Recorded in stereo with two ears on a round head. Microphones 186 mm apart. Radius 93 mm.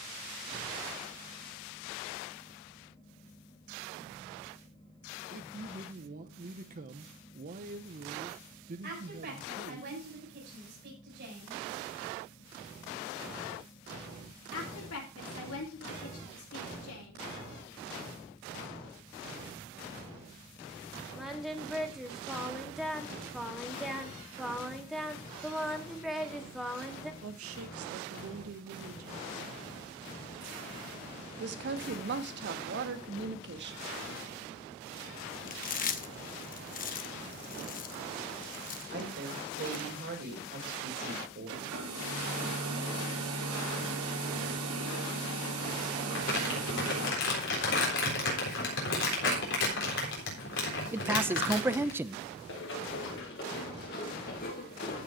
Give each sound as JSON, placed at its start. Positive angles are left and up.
{"t": 5.3, "sound": "a man speaking", "side_deg": -40, "distance_m": 1.0}
{"t": 8.8, "sound": "a woman speaking", "side_deg": -55, "distance_m": 6.5}
{"t": 14.5, "sound": "a woman speaking", "side_deg": 80, "distance_m": 3.0}
{"t": 21.1, "sound": "singing", "side_deg": 0, "distance_m": 1.4}
{"t": 27.2, "sound": "a woman speaking", "side_deg": -75, "distance_m": 1.2}
{"t": 31.4, "sound": "a woman speaking", "side_deg": -55, "distance_m": 1.4}
{"t": 35.5, "sound": "chewing", "side_deg": 40, "distance_m": 0.9}
{"t": 38.9, "sound": "a woman speaking", "side_deg": -55, "distance_m": 4.5}
{"t": 41.5, "sound": "a hair dryer", "side_deg": -80, "distance_m": 7.0}
{"t": 46.1, "sound": "crumpling", "side_deg": 65, "distance_m": 4.0}
{"t": 50.9, "sound": "a man speaking", "side_deg": -10, "distance_m": 0.5}
{"t": 52.5, "sound": "running footsteps", "side_deg": 60, "distance_m": 5.0}